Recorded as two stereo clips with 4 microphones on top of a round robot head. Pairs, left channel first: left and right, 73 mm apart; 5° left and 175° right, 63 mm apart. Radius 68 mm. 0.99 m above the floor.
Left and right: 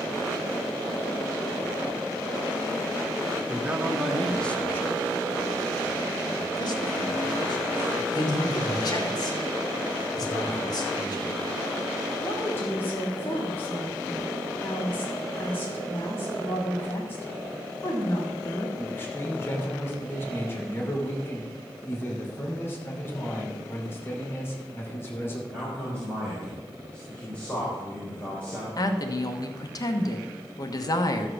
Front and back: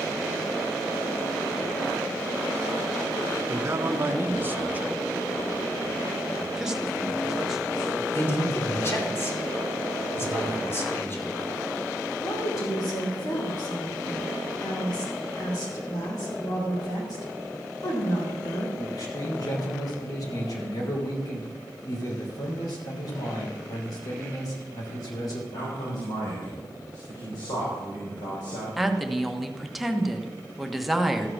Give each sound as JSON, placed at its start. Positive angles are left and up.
{"t": 3.5, "sound": "a man speaking", "azimuth_deg": -140, "distance_m": 0.9}
{"t": 8.1, "sound": "a man speaking", "azimuth_deg": 60, "distance_m": 3.0}
{"t": 12.2, "sound": "a woman speaking", "azimuth_deg": 25, "distance_m": 3.0}
{"t": 18.8, "sound": "a man speaking", "azimuth_deg": 30, "distance_m": 3.0}
{"t": 25.5, "sound": "a man speaking", "azimuth_deg": 15, "distance_m": 4.0}
{"t": 28.8, "sound": "a woman speaking", "azimuth_deg": 100, "distance_m": 1.3}